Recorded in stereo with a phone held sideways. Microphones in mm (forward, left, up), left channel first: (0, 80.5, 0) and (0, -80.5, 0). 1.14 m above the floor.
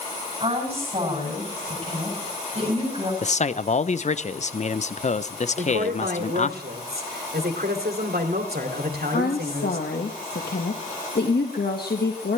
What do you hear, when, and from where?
0.4 s a woman speaking: 35° right (ahead or behind), 8.5 m
3.2 s a man speaking: 45° left (ahead or behind), 0.6 m
5.6 s a man speaking: 70° right (ahead or behind), 2.5 m
9.1 s a woman speaking: 75° left (ahead or behind), 1.6 m